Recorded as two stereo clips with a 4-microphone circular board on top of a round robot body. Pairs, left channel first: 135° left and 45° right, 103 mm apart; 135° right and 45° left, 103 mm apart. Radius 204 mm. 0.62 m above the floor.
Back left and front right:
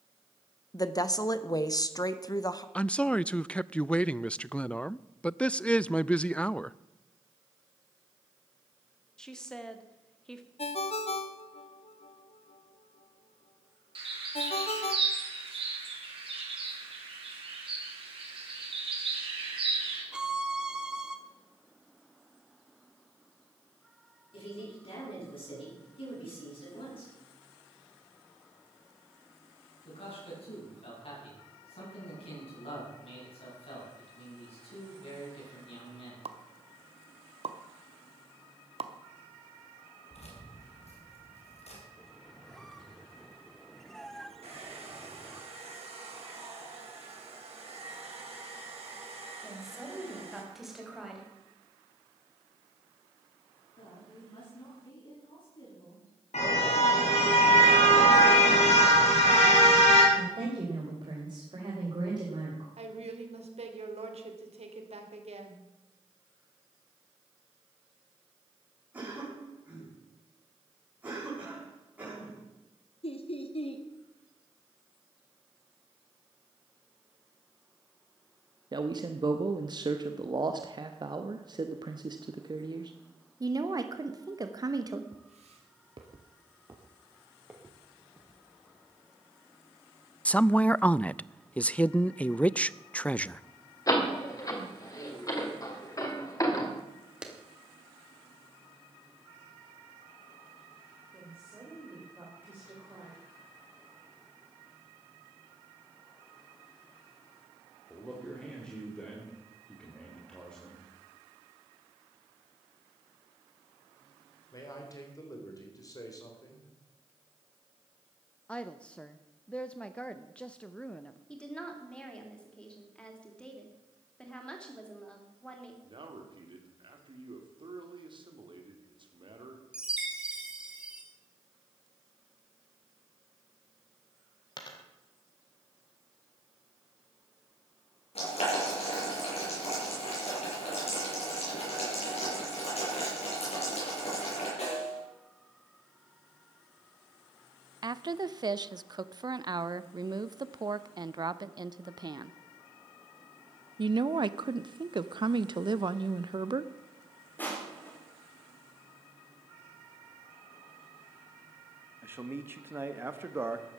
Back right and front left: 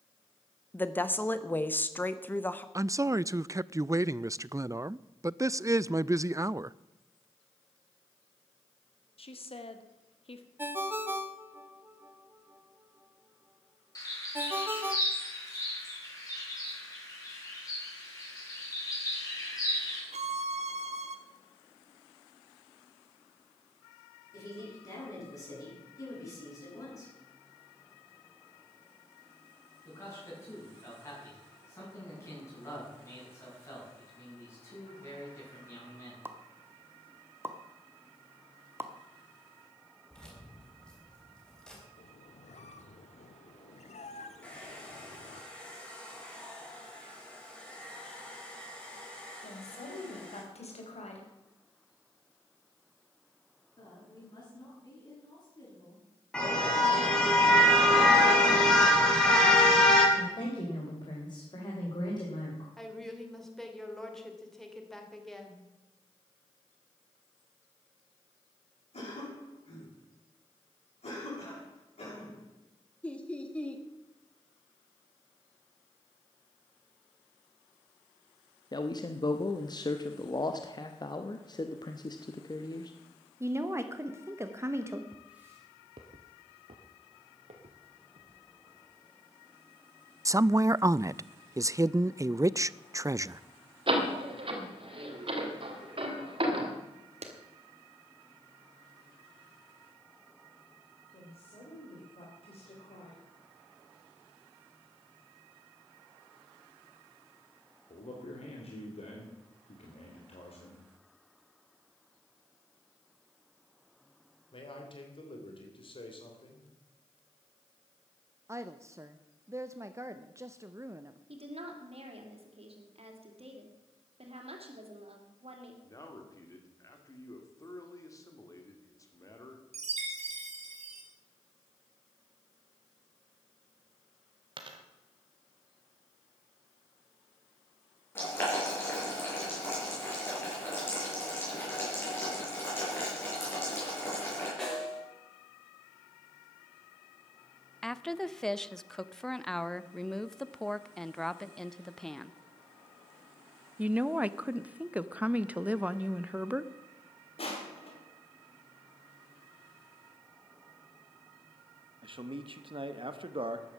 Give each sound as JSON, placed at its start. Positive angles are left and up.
{"t": 0.7, "sound": "a woman speaking", "azimuth_deg": 160, "distance_m": 1.3}
{"t": 2.8, "sound": "a man speaking", "azimuth_deg": 65, "distance_m": 0.5}
{"t": 9.2, "sound": "a woman speaking", "azimuth_deg": -140, "distance_m": 1.8}
{"t": 10.6, "sound": "a ringtone", "azimuth_deg": 115, "distance_m": 0.9}
{"t": 13.9, "sound": "a bird", "azimuth_deg": -80, "distance_m": 4.5}
{"t": 20.1, "sound": "a violin", "azimuth_deg": 40, "distance_m": 1.0}
{"t": 24.3, "sound": "a woman speaking", "azimuth_deg": 170, "distance_m": 9.5}
{"t": 29.9, "sound": "a man speaking", "azimuth_deg": 160, "distance_m": 8.5}
{"t": 36.2, "sound": "a pop", "azimuth_deg": -25, "distance_m": 1.1}
{"t": 40.1, "sound": "keys jangling", "azimuth_deg": 140, "distance_m": 4.0}
{"t": 42.0, "sound": "a squeak", "azimuth_deg": -135, "distance_m": 0.7}
{"t": 44.4, "sound": "a hair dryer", "azimuth_deg": -60, "distance_m": 5.0}
{"t": 49.4, "sound": "a woman speaking", "azimuth_deg": -130, "distance_m": 4.0}
{"t": 53.8, "sound": "a woman speaking", "azimuth_deg": 175, "distance_m": 9.5}
{"t": 56.3, "sound": "a car horn", "azimuth_deg": 145, "distance_m": 4.0}
{"t": 60.1, "sound": "a woman speaking", "azimuth_deg": -90, "distance_m": 3.0}
{"t": 62.8, "sound": "a woman speaking", "azimuth_deg": -50, "distance_m": 2.5}
{"t": 68.9, "sound": "a cough", "azimuth_deg": -120, "distance_m": 7.0}
{"t": 73.0, "sound": "laughter", "azimuth_deg": 145, "distance_m": 1.9}
{"t": 78.7, "sound": "a man speaking", "azimuth_deg": -90, "distance_m": 1.1}
{"t": 83.4, "sound": "a woman speaking", "azimuth_deg": -10, "distance_m": 1.4}
{"t": 85.1, "sound": "footsteps", "azimuth_deg": -50, "distance_m": 0.9}
{"t": 90.2, "sound": "a woman speaking", "azimuth_deg": 70, "distance_m": 0.5}
{"t": 93.9, "sound": "a door slam", "azimuth_deg": 80, "distance_m": 2.5}
{"t": 97.2, "sound": "a clap", "azimuth_deg": 35, "distance_m": 1.9}
{"t": 101.1, "sound": "a woman speaking", "azimuth_deg": -115, "distance_m": 3.5}
{"t": 107.9, "sound": "a man speaking", "azimuth_deg": -140, "distance_m": 3.0}
{"t": 114.5, "sound": "a man speaking", "azimuth_deg": -170, "distance_m": 3.5}
{"t": 118.5, "sound": "a woman speaking", "azimuth_deg": 65, "distance_m": 1.0}
{"t": 121.3, "sound": "a woman speaking", "azimuth_deg": 55, "distance_m": 3.0}
{"t": 125.8, "sound": "a man speaking", "azimuth_deg": -80, "distance_m": 3.0}
{"t": 129.7, "sound": "a chime", "azimuth_deg": 35, "distance_m": 2.5}
{"t": 134.6, "sound": "a dropped coin", "azimuth_deg": 85, "distance_m": 1.0}
{"t": 138.2, "sound": "boiling", "azimuth_deg": 155, "distance_m": 7.0}
{"t": 144.6, "sound": "a snare drum", "azimuth_deg": 140, "distance_m": 6.0}
{"t": 147.8, "sound": "a woman speaking", "azimuth_deg": -50, "distance_m": 0.8}
{"t": 153.8, "sound": "a woman speaking", "azimuth_deg": -30, "distance_m": 0.8}
{"t": 157.4, "sound": "crushing", "azimuth_deg": -155, "distance_m": 3.5}
{"t": 162.0, "sound": "a man speaking", "azimuth_deg": 20, "distance_m": 1.4}